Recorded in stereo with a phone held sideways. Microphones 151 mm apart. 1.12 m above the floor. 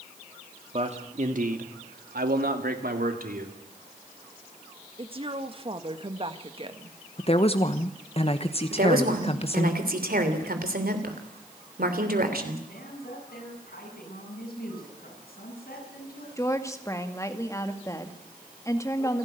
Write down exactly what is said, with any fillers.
But, indeed, I will not break my word to you. It's your old father come back again. But there was one, and I could see Terry with compass and, and I could see Terry with compass and notebook, marking direction. George sprang lightly out of bed and turned on the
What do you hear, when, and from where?
0.7 s a man speaking: 45° right (ahead or behind), 2.5 m; by 3.6 s 65° right (ahead or behind), 3 m
5.0 s a woman speaking: 35° right (ahead or behind), 1.6 m
7.2 s a woman speaking: 40° left (ahead or behind), 1.0 m
8.7 s a woman speaking: 75° right (ahead or behind), 3 m
12.7 s a woman speaking: 80° left, 8.5 m
16.4 s a woman speaking: 20° left (ahead or behind), 2 m